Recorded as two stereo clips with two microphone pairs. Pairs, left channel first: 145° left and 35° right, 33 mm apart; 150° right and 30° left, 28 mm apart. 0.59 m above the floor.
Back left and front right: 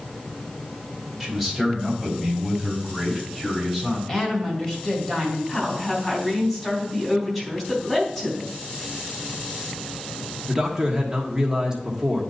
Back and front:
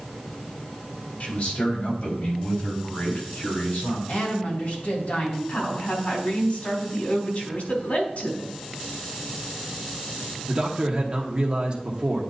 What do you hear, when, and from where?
1.2 s a man speaking: 125° right, 3.5 m; by 4.0 s 130° right, 5.5 m
4.1 s a woman speaking: 135° right, 3.5 m
5.5 s a woman speaking: 130° right, 4 m
10.5 s a man speaking: 20° left, 1.3 m